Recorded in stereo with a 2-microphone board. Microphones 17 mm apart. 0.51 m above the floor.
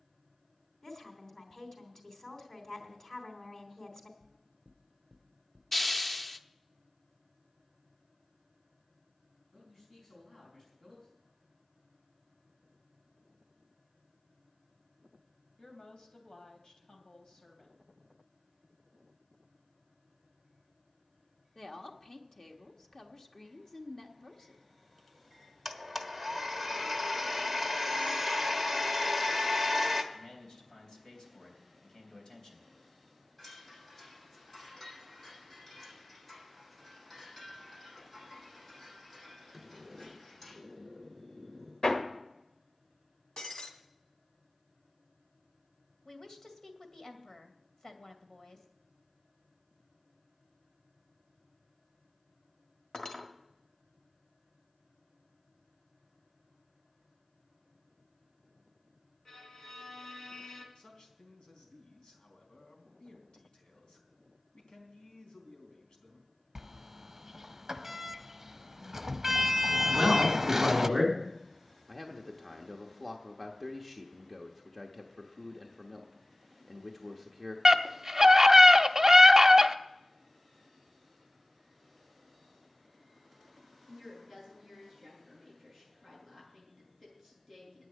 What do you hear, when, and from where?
0.8 s a woman speaking: 45° left (ahead or behind), 3 m
4.2 s knocking: 40° right (ahead or behind), 1.1 m
5.7 s a hiss: 15° left (ahead or behind), 0.7 m
9.5 s a man speaking: 15° left (ahead or behind), 5 m
15.6 s a woman speaking: 60° left (ahead or behind), 3.5 m
21.6 s a woman speaking: 35° left (ahead or behind), 1.5 m
25.6 s a blender: 5° right (ahead or behind), 1.4 m
30.1 s a man speaking: 45° left (ahead or behind), 3.5 m
33.4 s a chime: 15° left (ahead or behind), 9 m
39.5 s a sliding door: 15° right (ahead or behind), 3.5 m
41.8 s hammering: 65° left (ahead or behind), 1.6 m
43.4 s breaking glass: 80° left, 2 m
46.0 s a woman speaking: 35° left (ahead or behind), 2.5 m
52.9 s cutlery clinking: 50° left (ahead or behind), 1.6 m
59.2 s a violin: 40° left (ahead or behind), 2.5 m
60.8 s a man speaking: 75° left (ahead or behind), 3.5 m
66.5 s a sliding door: 15° right (ahead or behind), 0.8 m
69.9 s a man speaking: 5° right (ahead or behind), 4 m
71.9 s a man speaking: 10° left (ahead or behind), 1.0 m
77.7 s a scream: 30° right (ahead or behind), 0.8 m
83.9 s a woman speaking: 20° left (ahead or behind), 8 m